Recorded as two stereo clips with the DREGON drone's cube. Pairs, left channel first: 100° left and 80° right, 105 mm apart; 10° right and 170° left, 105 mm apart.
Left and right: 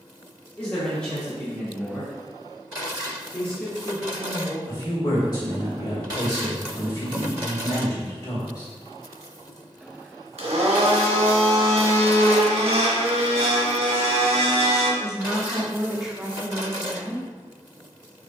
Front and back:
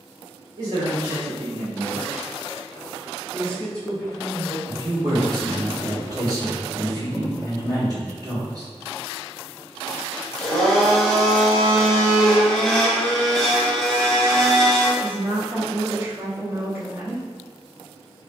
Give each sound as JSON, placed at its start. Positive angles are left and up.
{"t": 0.6, "sound": "a man speaking", "azimuth_deg": 165, "distance_m": 0.7}
{"t": 3.3, "sound": "a woman speaking", "azimuth_deg": 50, "distance_m": 0.6}
{"t": 4.7, "sound": "a man speaking", "azimuth_deg": 135, "distance_m": 1.6}
{"t": 10.4, "sound": "a blender", "azimuth_deg": -95, "distance_m": 0.7}
{"t": 15.0, "sound": "a woman speaking", "azimuth_deg": -160, "distance_m": 0.8}